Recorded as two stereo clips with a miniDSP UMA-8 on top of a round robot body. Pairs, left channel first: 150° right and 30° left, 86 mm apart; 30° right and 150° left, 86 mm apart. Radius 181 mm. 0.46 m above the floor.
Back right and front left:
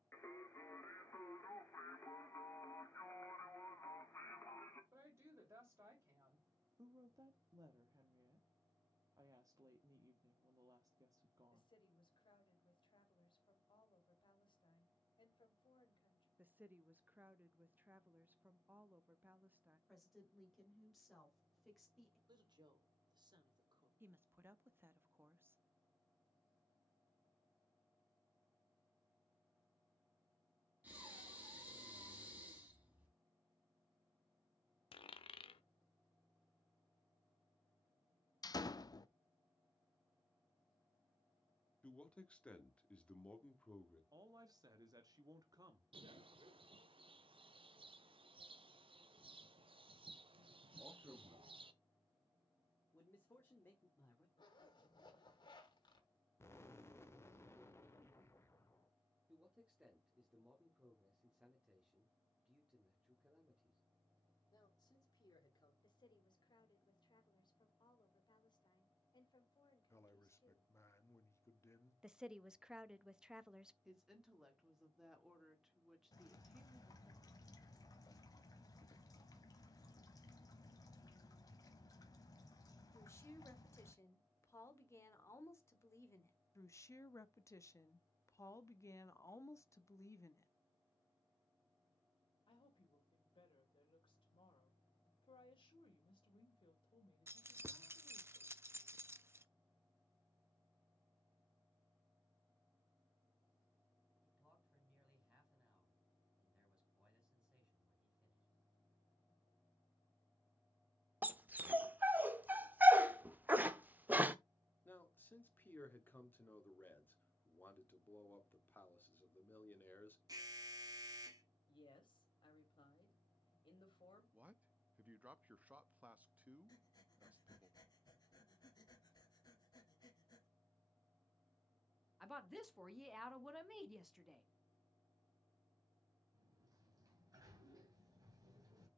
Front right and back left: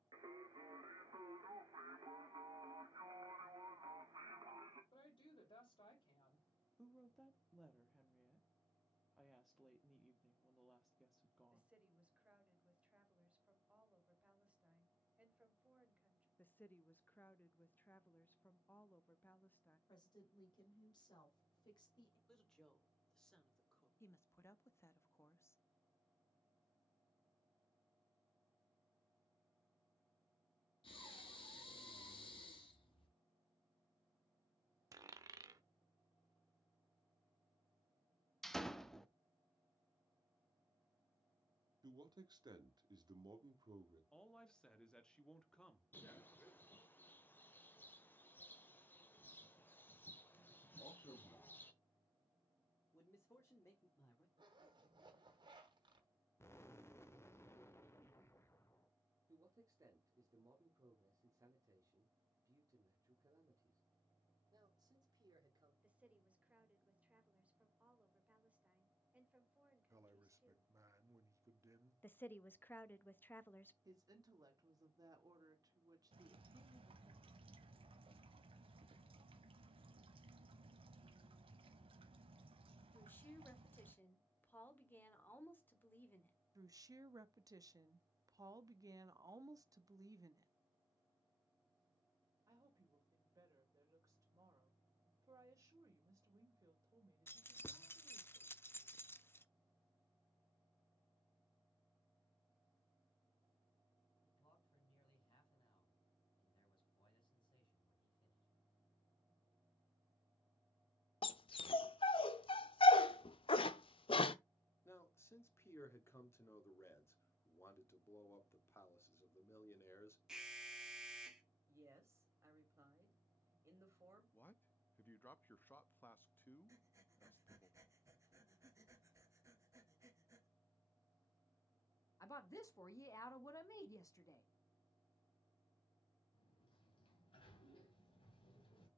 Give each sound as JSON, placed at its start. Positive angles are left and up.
{"t": 0.1, "sound": "singing", "azimuth_deg": 150, "distance_m": 2.0}
{"t": 4.9, "sound": "a woman speaking", "azimuth_deg": -25, "distance_m": 3.5}
{"t": 6.8, "sound": "a woman speaking", "azimuth_deg": 60, "distance_m": 1.3}
{"t": 11.5, "sound": "a woman speaking", "azimuth_deg": -135, "distance_m": 2.0}
{"t": 16.4, "sound": "a woman speaking", "azimuth_deg": 0, "distance_m": 0.8}
{"t": 19.9, "sound": "a woman speaking", "azimuth_deg": -60, "distance_m": 2.5}
{"t": 22.3, "sound": "a woman speaking", "azimuth_deg": 55, "distance_m": 2.5}
{"t": 24.0, "sound": "a woman speaking", "azimuth_deg": -10, "distance_m": 1.0}
{"t": 30.8, "sound": "breathing", "azimuth_deg": -45, "distance_m": 3.0}
{"t": 34.9, "sound": "a dropped coin", "azimuth_deg": -160, "distance_m": 0.6}
{"t": 38.4, "sound": "a door slam", "azimuth_deg": -115, "distance_m": 0.8}
{"t": 41.8, "sound": "a man speaking", "azimuth_deg": 135, "distance_m": 1.4}
{"t": 44.1, "sound": "a man speaking", "azimuth_deg": 50, "distance_m": 1.2}
{"t": 45.9, "sound": "a bird", "azimuth_deg": 40, "distance_m": 1.1}
{"t": 50.8, "sound": "a man speaking", "azimuth_deg": -25, "distance_m": 1.9}
{"t": 52.9, "sound": "a man speaking", "azimuth_deg": -85, "distance_m": 1.5}
{"t": 54.4, "sound": "a zipper", "azimuth_deg": 175, "distance_m": 2.5}
{"t": 56.4, "sound": "an explosion", "azimuth_deg": -90, "distance_m": 0.9}
{"t": 59.3, "sound": "a man speaking", "azimuth_deg": 105, "distance_m": 1.7}
{"t": 64.5, "sound": "a man speaking", "azimuth_deg": 175, "distance_m": 2.0}
{"t": 65.8, "sound": "a woman speaking", "azimuth_deg": -135, "distance_m": 2.5}
{"t": 69.9, "sound": "a man speaking", "azimuth_deg": 175, "distance_m": 1.5}
{"t": 72.0, "sound": "a woman speaking", "azimuth_deg": -40, "distance_m": 0.9}
{"t": 73.8, "sound": "a woman speaking", "azimuth_deg": 115, "distance_m": 1.6}
{"t": 76.1, "sound": "dripping", "azimuth_deg": 160, "distance_m": 0.7}
{"t": 82.9, "sound": "a woman speaking", "azimuth_deg": -95, "distance_m": 1.8}
{"t": 86.5, "sound": "a woman speaking", "azimuth_deg": 170, "distance_m": 1.1}
{"t": 92.5, "sound": "a woman speaking", "azimuth_deg": -170, "distance_m": 1.9}
{"t": 97.3, "sound": "keys jangling", "azimuth_deg": 5, "distance_m": 0.7}
{"t": 104.2, "sound": "a man speaking", "azimuth_deg": -50, "distance_m": 3.5}
{"t": 111.2, "sound": "a dog barking", "azimuth_deg": -40, "distance_m": 0.5}
{"t": 114.8, "sound": "a man speaking", "azimuth_deg": -85, "distance_m": 1.6}
{"t": 120.3, "sound": "an alarm", "azimuth_deg": 70, "distance_m": 1.6}
{"t": 121.7, "sound": "a woman speaking", "azimuth_deg": -160, "distance_m": 2.5}
{"t": 124.3, "sound": "a man speaking", "azimuth_deg": -15, "distance_m": 0.8}
{"t": 126.7, "sound": "breathing", "azimuth_deg": -165, "distance_m": 1.6}
{"t": 132.2, "sound": "a woman speaking", "azimuth_deg": -55, "distance_m": 1.1}
{"t": 136.3, "sound": "a sliding door", "azimuth_deg": -20, "distance_m": 2.0}